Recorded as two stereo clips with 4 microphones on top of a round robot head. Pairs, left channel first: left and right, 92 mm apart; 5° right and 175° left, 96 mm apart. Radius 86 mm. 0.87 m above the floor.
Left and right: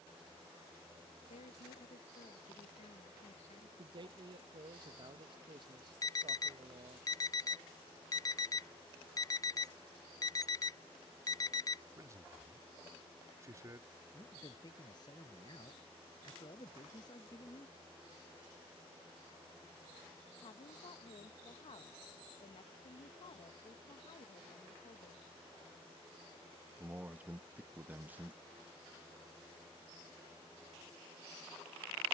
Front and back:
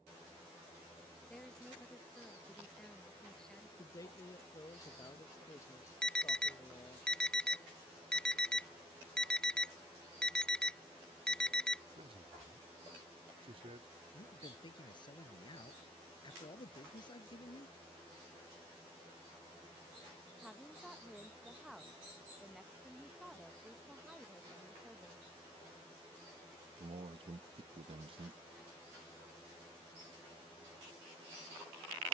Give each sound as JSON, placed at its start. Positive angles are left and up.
{"t": 1.3, "sound": "a woman speaking", "azimuth_deg": 80}
{"t": 3.8, "sound": "a man speaking", "azimuth_deg": -60}
{"t": 6.0, "sound": "an alarm", "azimuth_deg": 75}
{"t": 11.9, "sound": "a man speaking", "azimuth_deg": -145}
{"t": 14.1, "sound": "a man speaking", "azimuth_deg": 35}
{"t": 20.4, "sound": "a woman speaking", "azimuth_deg": 90}
{"t": 26.8, "sound": "a man speaking", "azimuth_deg": -160}